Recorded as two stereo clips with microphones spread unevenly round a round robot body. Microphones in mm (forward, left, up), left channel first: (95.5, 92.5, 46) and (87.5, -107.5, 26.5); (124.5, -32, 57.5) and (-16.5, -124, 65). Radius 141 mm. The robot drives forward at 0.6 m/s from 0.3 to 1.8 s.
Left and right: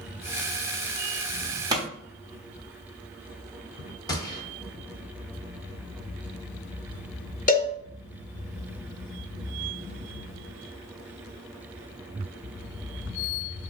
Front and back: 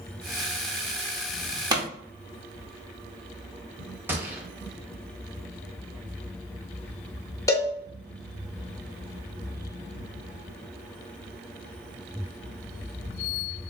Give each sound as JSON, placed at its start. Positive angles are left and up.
{"t": 1.7, "sound": "a pop", "azimuth_deg": -105, "distance_m": 1.1}
{"t": 4.1, "sound": "a gunshot", "azimuth_deg": 145, "distance_m": 0.7}
{"t": 7.5, "sound": "a cowbell", "azimuth_deg": 85, "distance_m": 0.7}